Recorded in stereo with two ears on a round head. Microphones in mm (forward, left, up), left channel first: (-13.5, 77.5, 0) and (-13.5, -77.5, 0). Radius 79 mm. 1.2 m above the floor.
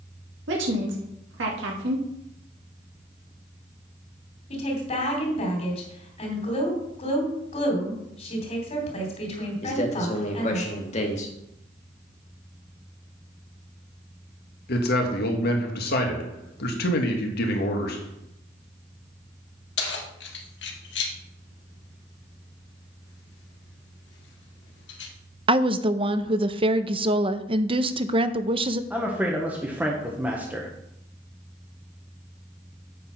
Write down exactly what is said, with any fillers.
"Which means?" cried Katharine. She takes bag and baggage, and glue, glue, glue, she takes her place between His friend death is Buck only a and question of days. It's as the old men have decided. There's too many of you giving orders. I was the one who the fair Gisola induced to grant the wishes of... I'm afraid I must be frank with master.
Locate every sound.
0.5 s a woman speaking: 70° right (ahead or behind), 2 m
4.5 s a woman speaking: 40° left (ahead or behind), 3 m
9.6 s a man speaking: 40° left (ahead or behind), 1.6 m
14.7 s a man speaking: 65° left (ahead or behind), 1.7 m
19.8 s keys jangling: 65° left (ahead or behind), 1.4 m
25.5 s a woman speaking: 30° right (ahead or behind), 0.6 m
28.9 s a man speaking: 10° right (ahead or behind), 1.1 m